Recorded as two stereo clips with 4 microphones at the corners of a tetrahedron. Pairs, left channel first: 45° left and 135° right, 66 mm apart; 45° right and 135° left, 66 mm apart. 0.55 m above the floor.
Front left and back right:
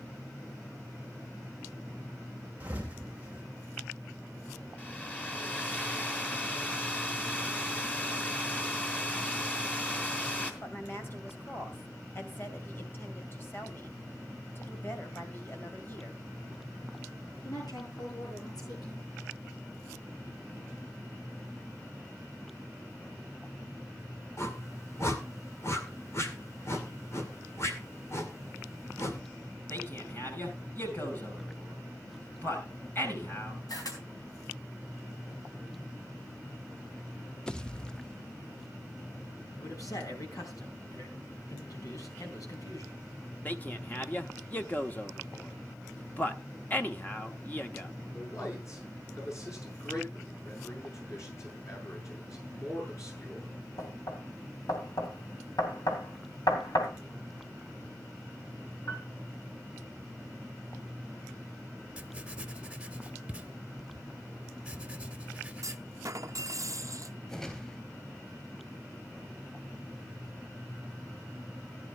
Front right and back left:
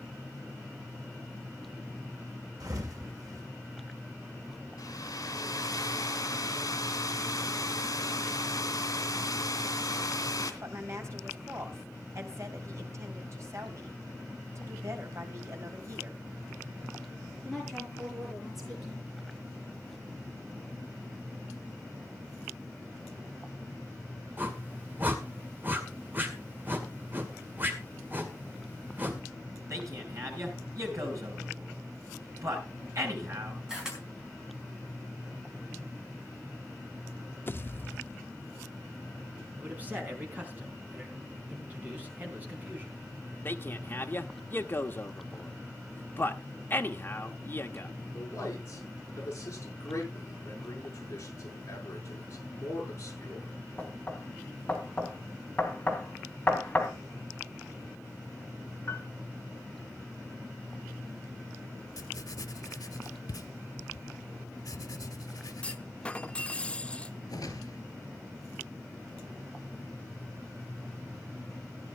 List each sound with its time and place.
2.6 s a thud: 155° left, 2.5 m
4.8 s a hair dryer: 20° right, 2.5 m
10.6 s a woman speaking: 100° left, 2.5 m
17.4 s a woman speaking: 50° left, 9.5 m
24.4 s a whoosh: 80° left, 2.5 m
29.7 s a man speaking: 100° left, 6 m
33.7 s a camera shutter: 55° left, 4 m
37.5 s a pop: 25° right, 0.5 m
39.6 s a man speaking: 75° left, 4.5 m
43.5 s a man speaking: 5° right, 1.1 m
48.1 s a man speaking: 5° left, 7.5 m
53.8 s knocking: 25° left, 2.5 m
58.9 s a piano: 5° left, 2.5 m
62.0 s writing: 65° right, 0.7 m
65.6 s a clunk: 115° right, 0.5 m
67.3 s a whoosh: 35° right, 3 m